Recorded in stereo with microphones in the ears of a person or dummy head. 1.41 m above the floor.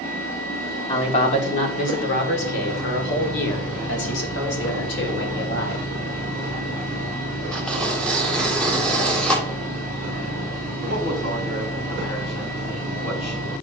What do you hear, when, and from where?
0.9 s a man speaking: 30° left (ahead or behind), 1.4 m; by 5.8 s 80° left, 3.5 m
7.5 s tearing paper: 5° left (ahead or behind), 1.6 m
10.8 s a man speaking: 65° left (ahead or behind), 3.5 m